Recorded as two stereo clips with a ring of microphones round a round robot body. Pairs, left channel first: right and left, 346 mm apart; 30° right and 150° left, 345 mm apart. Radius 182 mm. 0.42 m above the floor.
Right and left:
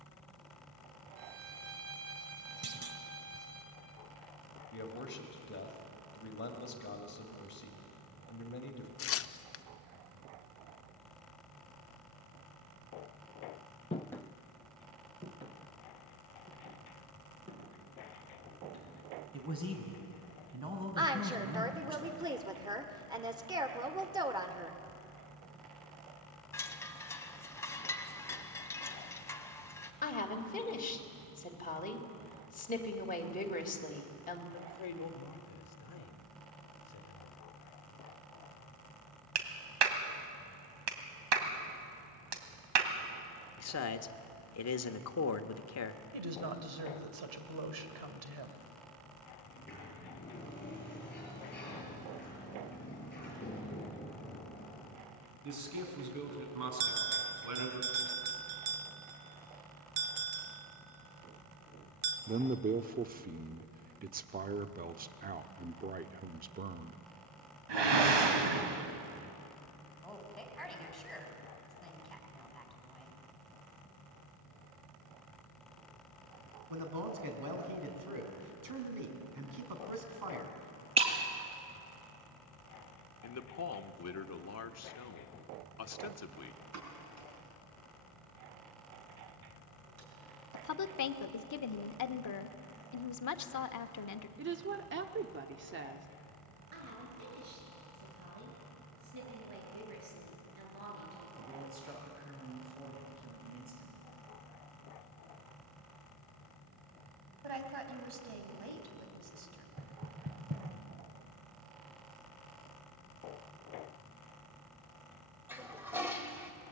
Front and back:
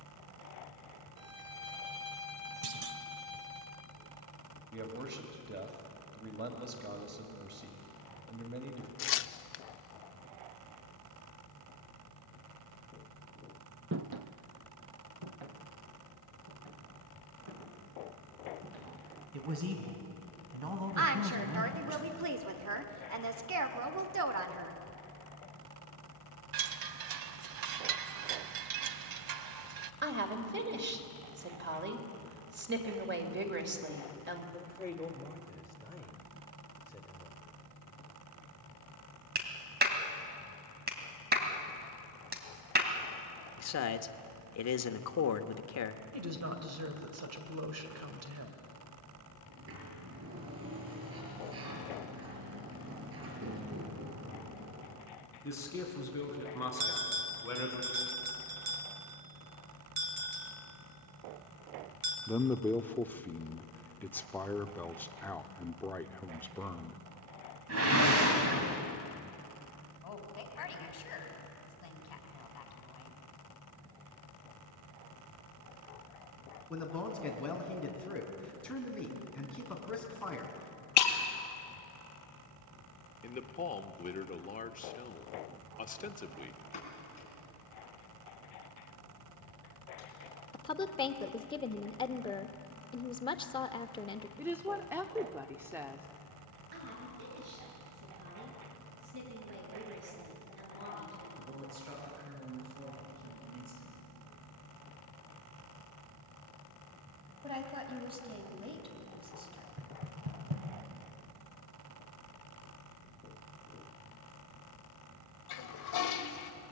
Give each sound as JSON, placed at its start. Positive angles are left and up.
{"t": 1.2, "sound": "a violin", "azimuth_deg": 70, "distance_m": 3.5}
{"t": 2.6, "sound": "a clunk", "azimuth_deg": 150, "distance_m": 1.3}
{"t": 4.7, "sound": "a man speaking", "azimuth_deg": -150, "distance_m": 2.0}
{"t": 9.0, "sound": "tearing paper", "azimuth_deg": -65, "distance_m": 0.6}
{"t": 13.9, "sound": "footsteps", "azimuth_deg": -160, "distance_m": 0.6}
{"t": 19.3, "sound": "a man speaking", "azimuth_deg": 165, "distance_m": 3.5}
{"t": 21.0, "sound": "a woman speaking", "azimuth_deg": 165, "distance_m": 1.8}
{"t": 26.5, "sound": "a chime", "azimuth_deg": -175, "distance_m": 0.7}
{"t": 30.0, "sound": "a woman speaking", "azimuth_deg": -155, "distance_m": 2.5}
{"t": 34.5, "sound": "a man speaking", "azimuth_deg": -110, "distance_m": 1.5}
{"t": 39.4, "sound": "a clap", "azimuth_deg": 85, "distance_m": 2.5}
{"t": 43.6, "sound": "a man speaking", "azimuth_deg": -60, "distance_m": 1.1}
{"t": 46.1, "sound": "a woman speaking", "azimuth_deg": 105, "distance_m": 2.5}
{"t": 49.5, "sound": "a sliding door", "azimuth_deg": -155, "distance_m": 7.5}
{"t": 55.4, "sound": "a man speaking", "azimuth_deg": 50, "distance_m": 5.0}
{"t": 56.8, "sound": "a bell", "azimuth_deg": 105, "distance_m": 1.7}
{"t": 62.3, "sound": "a man speaking", "azimuth_deg": 50, "distance_m": 0.8}
{"t": 67.7, "sound": "a whoosh", "azimuth_deg": 100, "distance_m": 2.5}
{"t": 70.0, "sound": "a woman speaking", "azimuth_deg": 0, "distance_m": 3.5}
{"t": 76.7, "sound": "a man speaking", "azimuth_deg": 55, "distance_m": 3.5}
{"t": 81.0, "sound": "breaking glass", "azimuth_deg": 15, "distance_m": 3.0}
{"t": 83.2, "sound": "a man speaking", "azimuth_deg": -90, "distance_m": 1.1}
{"t": 86.7, "sound": "a pop", "azimuth_deg": 40, "distance_m": 5.0}
{"t": 90.5, "sound": "a woman speaking", "azimuth_deg": -105, "distance_m": 1.1}
{"t": 94.4, "sound": "a woman speaking", "azimuth_deg": 70, "distance_m": 1.1}
{"t": 96.7, "sound": "a woman speaking", "azimuth_deg": 125, "distance_m": 8.0}
{"t": 101.4, "sound": "a man speaking", "azimuth_deg": 145, "distance_m": 7.5}
{"t": 107.4, "sound": "a woman speaking", "azimuth_deg": 75, "distance_m": 3.0}
{"t": 109.8, "sound": "knocking", "azimuth_deg": 155, "distance_m": 3.0}
{"t": 115.5, "sound": "a toilet flushing", "azimuth_deg": 5, "distance_m": 1.8}